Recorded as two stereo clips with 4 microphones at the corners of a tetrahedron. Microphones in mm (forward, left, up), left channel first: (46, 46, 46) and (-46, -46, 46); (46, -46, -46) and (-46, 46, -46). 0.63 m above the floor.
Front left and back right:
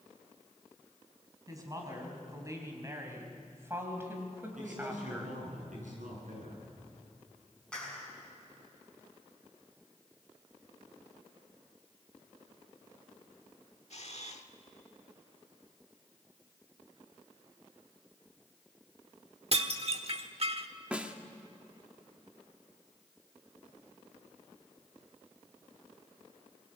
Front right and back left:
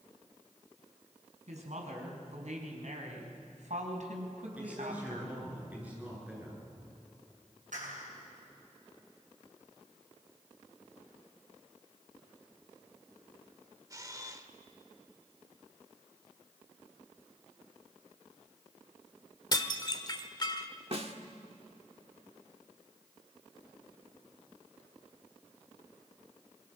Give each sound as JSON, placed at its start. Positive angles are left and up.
{"t": 1.5, "sound": "a woman speaking", "azimuth_deg": 165, "distance_m": 5.5}
{"t": 4.5, "sound": "a man speaking", "azimuth_deg": -145, "distance_m": 9.5}
{"t": 7.7, "sound": "a clap", "azimuth_deg": 130, "distance_m": 7.0}
{"t": 13.9, "sound": "a camera shutter", "azimuth_deg": 75, "distance_m": 1.4}
{"t": 19.5, "sound": "dishes clattering", "azimuth_deg": -100, "distance_m": 1.3}
{"t": 20.9, "sound": "a snare drum", "azimuth_deg": 145, "distance_m": 1.6}